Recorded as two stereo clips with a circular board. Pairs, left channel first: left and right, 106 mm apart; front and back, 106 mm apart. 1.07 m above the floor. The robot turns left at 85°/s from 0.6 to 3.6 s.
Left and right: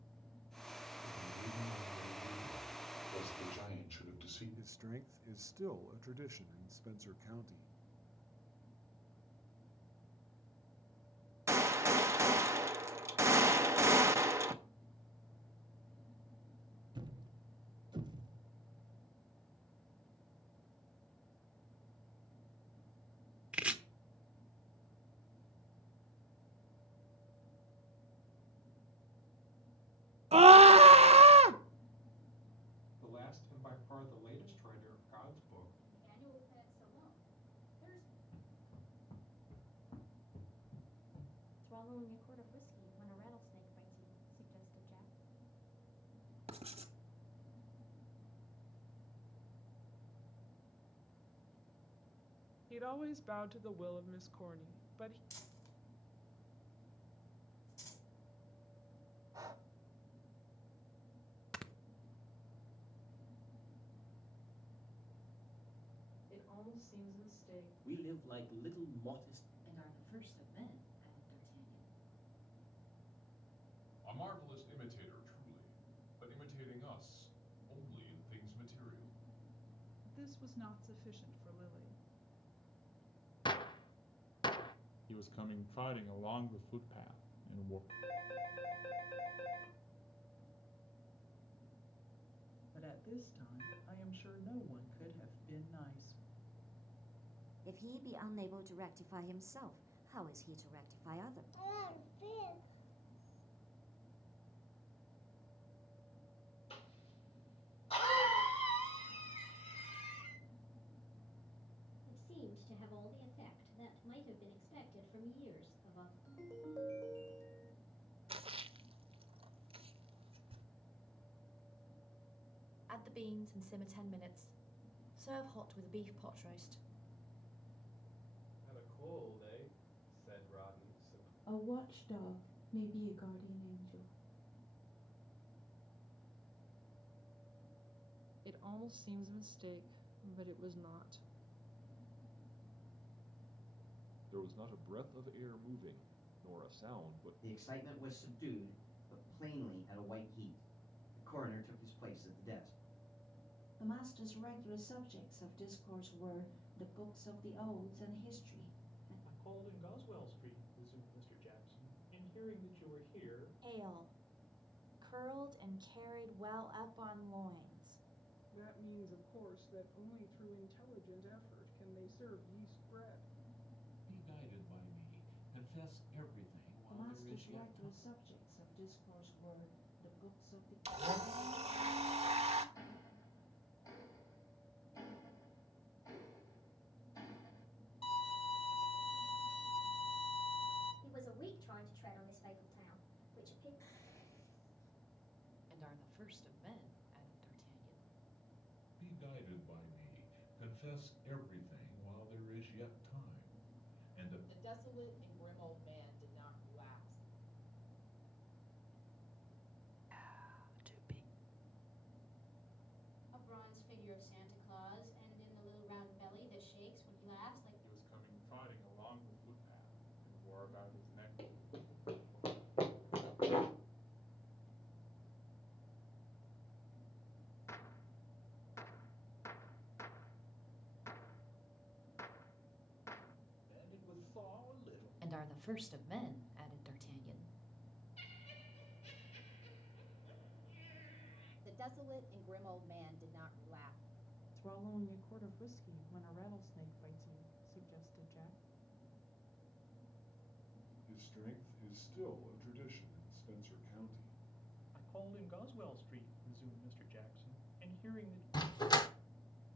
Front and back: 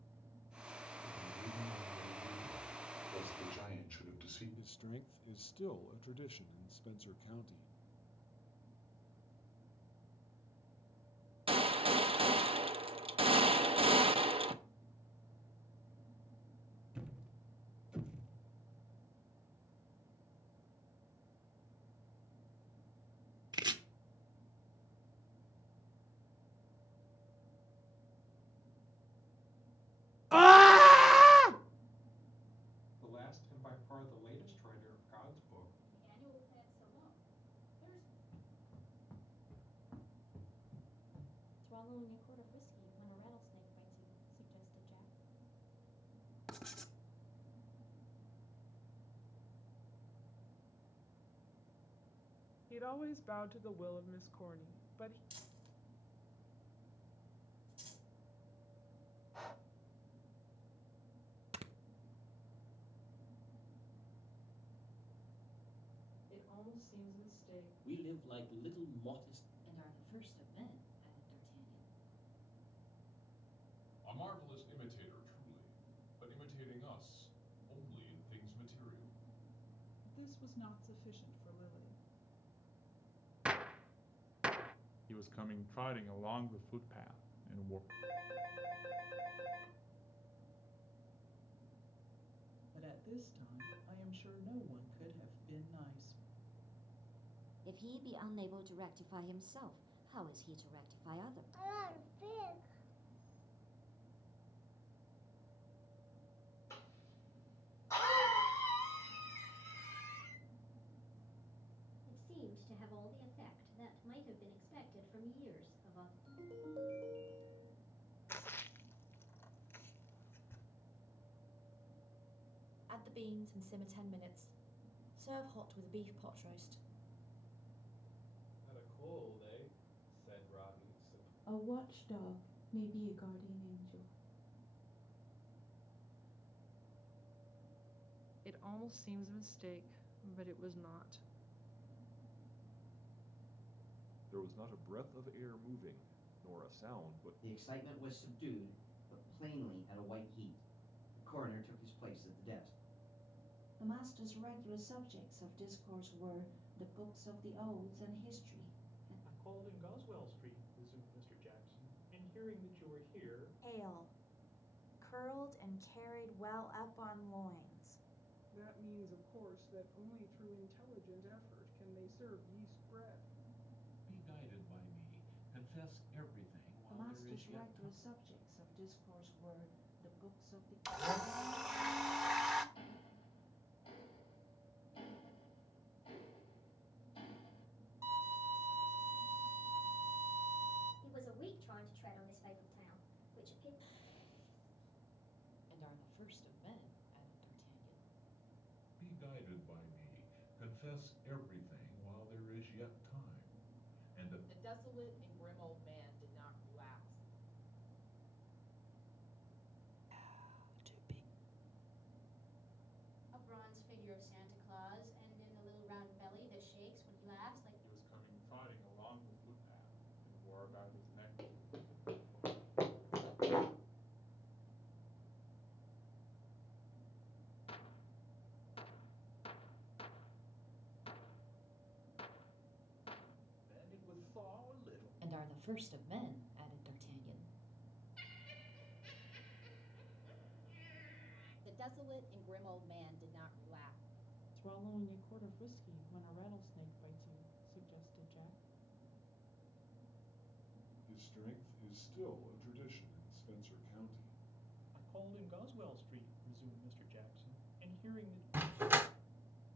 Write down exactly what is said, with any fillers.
Thus, the giant trip to see his strength is still a tradition in Spencer County. Swallowing a quart of whiskey when a rattlesnake bites you, suggested Jack. He'd always bowed to the will of Miss Corny, but he It almost seems a mistake. We live like little modest, and are the first of men, added D'Artagnan. A marvelous imitator, truly, but imitating us only in things material. This was not sufficient for Lily. He was coming trotting along the footpath and walked. But at this time, I am sure no one could have been nice. If he be unable to rectify himself, how is he to rectify others? It seemed to have all the effect that might have been expected from years of a... Add the beans and simmer ten minutes. Serve hot with a beef pot roast. Had a cold, eh? Said Rodney. A watchdog may be a guardian angel. It almost seems a mistake, but it was not. There was not a breath of air moving, nor a sound, but... The excitement was subdued, but plainly at a white heat. The coroner took his place at the desk. The master's regular subjects of discourse were the books of the odes and history. I called in Goswell Street, resumed Mister Jackson, and hearing that you were here... Ale, curled and carried well up on loins. That means, of course, that only through intelligent effort can they serve yeast bread. Be guided by me. Confess everything. The master's regular subjects of discourse were the books of the... It was a week trying to tread on this fatal town, which appeared... And are the first of men, added D'Artagnan. Be guided by me. Confess everything while there is yet time. And the... The desolate and grim old man did not relax. To be. A bronze figure of Santa Claus, and in the little round belly that shakes when he laughs like... He was coming trotting along the footpath and wore about his neck. And are the first of men, added D'Artagnan. The desolate and grim old man did not laugh. Swallowing a quart of whiskey when a rattlesnake bites you, suggested Jack. His strength is still a tradition in Spencer County. I called in Goswell Street, resumed Mister Jackson, and hearing...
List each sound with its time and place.
1.0 s a man speaking: 65° right, 4.5 m; by 4.5 s 80° left, 4.5 m
4.6 s a man speaking: 30° right, 0.5 m
11.5 s a gunshot: 155° right, 0.7 m
16.9 s a thud: 100° right, 0.6 m
23.5 s chopping: 165° right, 0.8 m
30.3 s a scream: 95° right, 0.6 m
33.0 s a man speaking: 60° left, 6.5 m
35.8 s a woman speaking: 35° left, 5 m
38.1 s footsteps: 55° left, 3.5 m; by 41.3 s 115° left, 3.5 m
41.6 s a woman speaking: 20° left, 1.9 m
46.5 s writing: 85° right, 1.4 m
52.7 s a woman speaking: straight ahead, 0.6 m
55.3 s crumpling: 150° left, 2 m
59.3 s breathing: 85° right, 0.7 m
61.5 s snoring: 175° left, 0.6 m
66.3 s a woman speaking: 25° left, 4 m
67.8 s a man speaking: 25° left, 1.9 m
69.7 s a woman speaking: 20° left, 5.5 m
74.0 s a man speaking: 40° left, 6 m
80.0 s a woman speaking: 5° right, 1.0 m
83.5 s a gunshot: 105° left, 0.6 m
85.1 s a man speaking: 75° left, 0.7 m
87.9 s a phone ringing: 115° left, 3.5 m
92.7 s a woman speaking: 160° left, 1.9 m
97.7 s a woman speaking: 145° right, 0.7 m
101.5 s a child speaking: 105° left, 1.1 m
106.7 s a cough: 65° left, 4 m
112.0 s a woman speaking: 75° left, 2.5 m
116.2 s a ringtone: 150° left, 2 m
118.3 s a splash: 70° right, 0.6 m
122.9 s a woman speaking: 175° right, 1.4 m
128.6 s a man speaking: 35° left, 5 m
131.5 s a woman speaking: 50° left, 1.4 m
138.4 s a woman speaking: 105° right, 0.6 m
144.3 s a man speaking: 125° right, 0.9 m
147.4 s a man speaking: 35° left, 3 m
153.8 s a woman speaking: 135° left, 2 m
159.2 s a man speaking: 100° left, 4 m
163.6 s a woman speaking: 55° right, 1.2 m
168.5 s a woman speaking: 125° left, 1.2 m
174.1 s a man speaking: 75° left, 5.5 m
176.9 s a woman speaking: 95° left, 1.3 m
180.8 s a blender: 90° right, 1.1 m
182.8 s ticking: 35° left, 3 m
188.0 s a violin: 120° left, 1.7 m
191.0 s a man speaking: 40° left, 3.5 m
193.8 s whispering: 30° left, 2 m
195.7 s a woman speaking: 5° right, 1.7 m
199.0 s a man speaking: 70° left, 6 m
204.5 s a woman speaking: 80° left, 4.5 m
210.1 s whispering: 170° right, 0.5 m
213.3 s a woman speaking: 110° left, 4 m
217.8 s a man speaking: 50° left, 3 m
221.4 s running footsteps: 90° left, 2 m; by 223.7 s 60° left, 3.5 m
227.7 s a gunshot: 25° left, 0.6 m
233.7 s a man speaking: 105° left, 3.5 m
235.2 s a woman speaking: straight behind, 1.4 m
238.2 s laughter: 80° left, 3 m
241.7 s a woman speaking: 160° right, 1.1 m
244.6 s a woman speaking: 30° left, 1.2 m
251.1 s a man speaking: 20° left, 5.5 m
254.9 s a man speaking: 165° left, 1.7 m
258.5 s a dog barking: 115° left, 0.9 m